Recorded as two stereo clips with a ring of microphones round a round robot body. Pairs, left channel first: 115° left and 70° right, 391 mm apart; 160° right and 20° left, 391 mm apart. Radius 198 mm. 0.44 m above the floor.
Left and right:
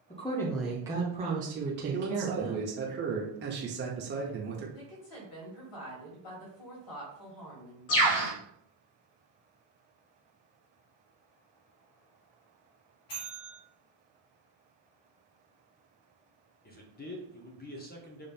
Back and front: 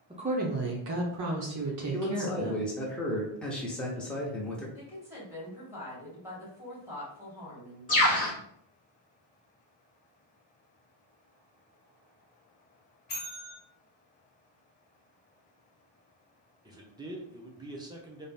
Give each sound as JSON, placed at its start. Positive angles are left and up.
{"t": 0.1, "sound": "a woman speaking", "azimuth_deg": 75, "distance_m": 0.7}
{"t": 1.9, "sound": "a man speaking", "azimuth_deg": -75, "distance_m": 0.8}
{"t": 4.8, "sound": "a woman speaking", "azimuth_deg": 105, "distance_m": 2.5}
{"t": 7.9, "sound": "a bird", "azimuth_deg": 130, "distance_m": 2.0}
{"t": 13.1, "sound": "a bell", "azimuth_deg": 135, "distance_m": 2.0}
{"t": 16.6, "sound": "a man speaking", "azimuth_deg": 90, "distance_m": 0.7}